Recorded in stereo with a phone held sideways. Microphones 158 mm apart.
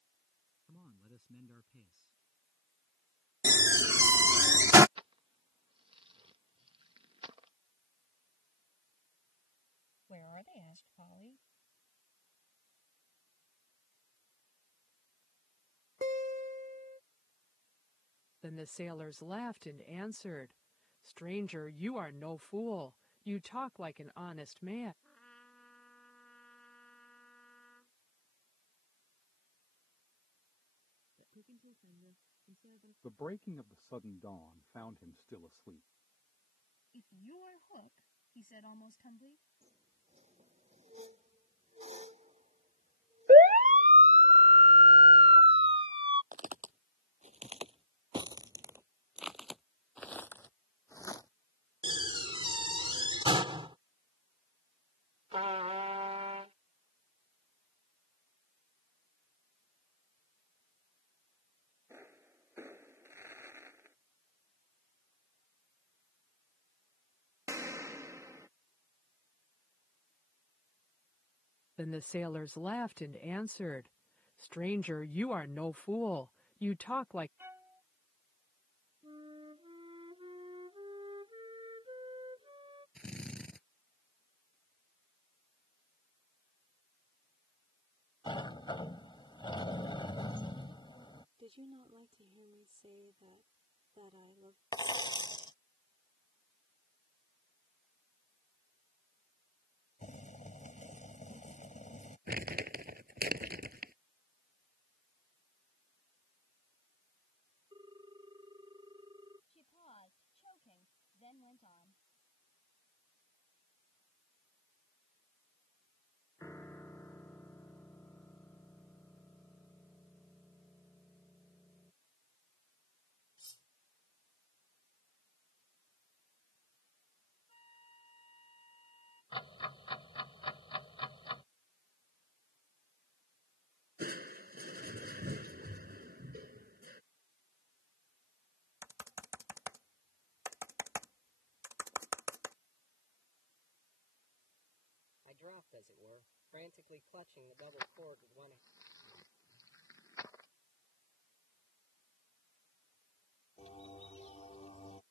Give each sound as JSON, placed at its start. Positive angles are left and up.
{"t": 0.7, "sound": "a man speaking", "side_deg": -5}
{"t": 3.4, "sound": "a door slam", "side_deg": -20}
{"t": 5.0, "sound": "keys jangling", "side_deg": -30}
{"t": 10.1, "sound": "a woman speaking", "side_deg": 45}
{"t": 16.0, "sound": "a guitar", "side_deg": -50}
{"t": 18.4, "sound": "a woman speaking", "side_deg": 5}
{"t": 25.0, "sound": "a trumpet", "side_deg": 5}
{"t": 31.2, "sound": "a woman speaking", "side_deg": -55}
{"t": 33.0, "sound": "a man speaking", "side_deg": 15}
{"t": 36.9, "sound": "a woman speaking", "side_deg": 55}
{"t": 39.6, "sound": "a squeak", "side_deg": -45}
{"t": 43.3, "sound": "a siren", "side_deg": -60}
{"t": 46.3, "sound": "footsteps", "side_deg": -55}
{"t": 51.8, "sound": "a door slam", "side_deg": -30}
{"t": 55.3, "sound": "a trumpet", "side_deg": -40}
{"t": 61.9, "sound": "a pop", "side_deg": -15}
{"t": 67.5, "sound": "an explosion", "side_deg": -20}
{"t": 71.8, "sound": "a woman speaking", "side_deg": 10}
{"t": 77.4, "sound": "a violin", "side_deg": -15}
{"t": 79.0, "sound": "a flute", "side_deg": -30}
{"t": 83.0, "sound": "a drill", "side_deg": 5}
{"t": 88.3, "sound": "a sliding door", "side_deg": 30}
{"t": 91.4, "sound": "a woman speaking", "side_deg": -35}
{"t": 94.7, "sound": "a dropped coin", "side_deg": 25}
{"t": 100.0, "sound": "boiling", "side_deg": 50}
{"t": 102.3, "sound": "crumpling", "side_deg": -70}
{"t": 107.7, "sound": "a ringtone", "side_deg": -30}
{"t": 109.5, "sound": "a woman speaking", "side_deg": 40}
{"t": 116.4, "sound": "a piano", "side_deg": 15}
{"t": 123.4, "sound": "cutlery clinking", "side_deg": 30}
{"t": 127.5, "sound": "a flute", "side_deg": 40}
{"t": 129.3, "sound": "ticking", "side_deg": 30}
{"t": 134.0, "sound": "crushing", "side_deg": -70}
{"t": 138.8, "sound": "typing on a keyboard", "side_deg": -15}
{"t": 145.2, "sound": "a man speaking", "side_deg": -50}
{"t": 147.6, "sound": "keys jangling", "side_deg": 20}
{"t": 153.6, "sound": "a bird", "side_deg": 45}